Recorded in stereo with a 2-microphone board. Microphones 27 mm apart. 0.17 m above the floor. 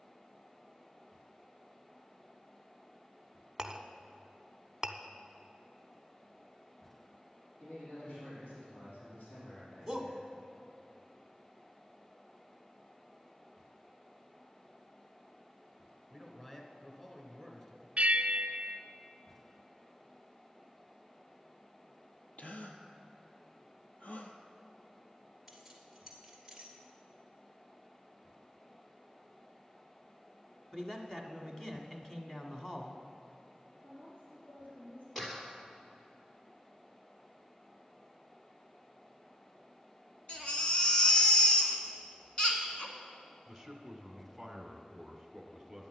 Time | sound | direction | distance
3.6 | a clink | 15° right (ahead or behind) | 0.6 m
7.6 | a man speaking | 80° left | 5 m
9.9 | a shout | 5° right (ahead or behind) | 1.1 m
16.1 | a man speaking | 25° left (ahead or behind) | 1.8 m
18.0 | a bell | 50° right (ahead or behind) | 0.6 m
22.4 | a gasp | 70° left (ahead or behind) | 1.0 m
25.5 | keys jangling | 10° right (ahead or behind) | 2 m
30.7 | a man speaking | 20° left (ahead or behind) | 1.2 m
33.8 | a woman speaking | 60° left (ahead or behind) | 5 m
35.1 | a door slam | 10° left (ahead or behind) | 3 m
40.3 | a baby crying | 35° left (ahead or behind) | 1.5 m
43.5 | a man speaking | centre (ahead or behind) | 1.4 m